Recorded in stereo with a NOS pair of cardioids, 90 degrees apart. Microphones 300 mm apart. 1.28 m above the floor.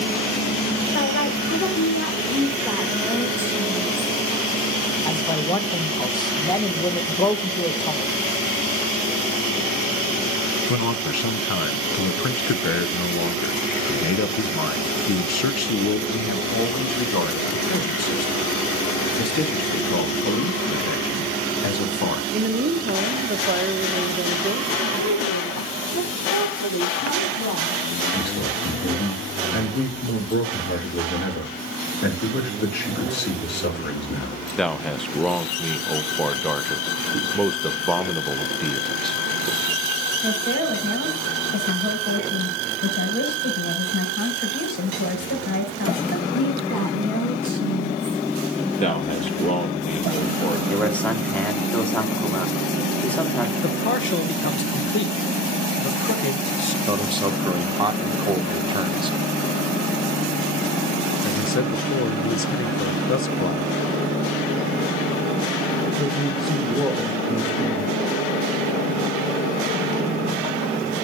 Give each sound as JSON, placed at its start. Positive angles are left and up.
{"t": 0.9, "sound": "a woman speaking", "azimuth_deg": 35, "distance_m": 5.0}
{"t": 2.3, "sound": "a woman speaking", "azimuth_deg": -5, "distance_m": 2.0}
{"t": 5.0, "sound": "a man speaking", "azimuth_deg": 15, "distance_m": 1.5}
{"t": 10.7, "sound": "a man speaking", "azimuth_deg": 60, "distance_m": 0.8}
{"t": 16.1, "sound": "a man speaking", "azimuth_deg": 55, "distance_m": 2.0}
{"t": 22.3, "sound": "a woman speaking", "azimuth_deg": -35, "distance_m": 0.8}
{"t": 25.0, "sound": "a woman speaking", "azimuth_deg": 65, "distance_m": 3.0}
{"t": 28.1, "sound": "a man speaking", "azimuth_deg": 35, "distance_m": 4.5}
{"t": 34.6, "sound": "a man speaking", "azimuth_deg": 0, "distance_m": 0.7}
{"t": 40.2, "sound": "a woman speaking", "azimuth_deg": 35, "distance_m": 5.5}
{"t": 46.3, "sound": "a woman speaking", "azimuth_deg": 55, "distance_m": 3.0}
{"t": 48.8, "sound": "a man speaking", "azimuth_deg": 25, "distance_m": 2.5}
{"t": 50.7, "sound": "a man speaking", "azimuth_deg": 5, "distance_m": 2.5}
{"t": 53.6, "sound": "a man speaking", "azimuth_deg": 40, "distance_m": 1.3}
{"t": 56.9, "sound": "a man speaking", "azimuth_deg": -15, "distance_m": 1.3}
{"t": 61.2, "sound": "a man speaking", "azimuth_deg": 45, "distance_m": 0.6}
{"t": 66.0, "sound": "a man speaking", "azimuth_deg": 0, "distance_m": 3.5}